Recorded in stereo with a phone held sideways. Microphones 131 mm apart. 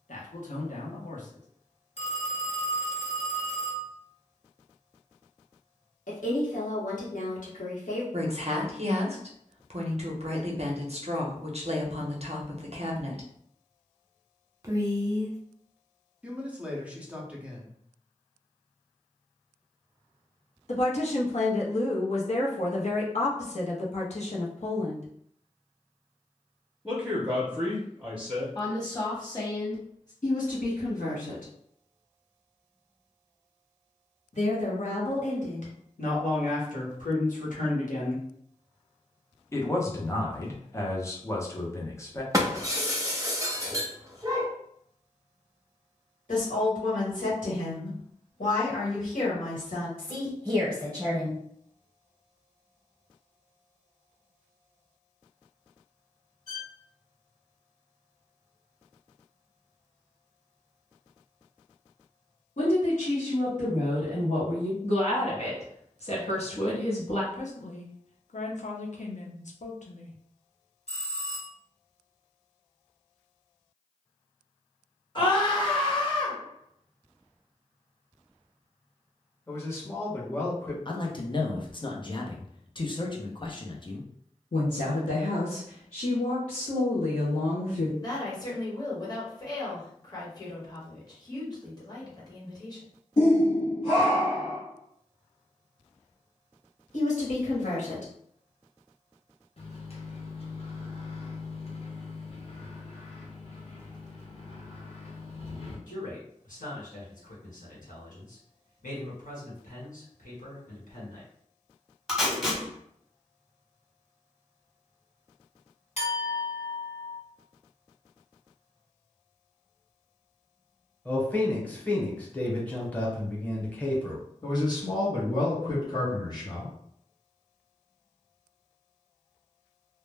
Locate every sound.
0.1 s a man speaking: 75° left (ahead or behind), 0.7 m
2.0 s a phone ringing: 50° left (ahead or behind), 0.8 m
6.1 s a woman speaking: 85° left, 0.9 m
8.1 s a woman speaking: 50° right (ahead or behind), 0.7 m
14.6 s a woman speaking: 25° right (ahead or behind), 0.7 m
16.2 s a man speaking: 10° right (ahead or behind), 0.6 m
20.7 s a woman speaking: 60° left (ahead or behind), 0.7 m
26.9 s a man speaking: 10° right (ahead or behind), 0.5 m
28.6 s a woman speaking: 30° left (ahead or behind), 1.4 m
30.2 s a woman speaking: 80° left, 1.4 m
34.3 s a woman speaking: 65° left (ahead or behind), 1.0 m
36.0 s a man speaking: 75° left (ahead or behind), 0.9 m
39.5 s a man speaking: 25° left (ahead or behind), 0.7 m
42.3 s breaking glass: 25° right (ahead or behind), 0.7 m
46.3 s a woman speaking: 80° left, 1.2 m
50.0 s a woman speaking: centre (ahead or behind), 0.8 m
56.5 s a violin: 35° left (ahead or behind), 1.6 m
62.6 s a woman speaking: 70° left (ahead or behind), 1.0 m
64.8 s a woman speaking: 55° left (ahead or behind), 0.9 m
67.3 s a woman speaking: 65° left (ahead or behind), 0.5 m
70.9 s a bell: 50° left (ahead or behind), 1.0 m
75.2 s a scream: 40° left (ahead or behind), 1.2 m
79.5 s a man speaking: 20° left (ahead or behind), 1.0 m
80.8 s a man speaking: 40° left (ahead or behind), 0.6 m
84.5 s a woman speaking: 75° left (ahead or behind), 0.7 m
88.0 s a woman speaking: 30° left (ahead or behind), 1.2 m
93.2 s a shout: 45° left (ahead or behind), 0.8 m
96.9 s a woman speaking: 65° left (ahead or behind), 0.9 m
99.6 s a microwave: 50° left (ahead or behind), 0.7 m
105.9 s a man speaking: 80° left, 1.3 m
112.1 s tape being pulled: centre (ahead or behind), 1.0 m
116.0 s a clink: 50° left (ahead or behind), 1.2 m
121.0 s a man speaking: 10° left (ahead or behind), 0.8 m
124.4 s a man speaking: 35° left (ahead or behind), 0.8 m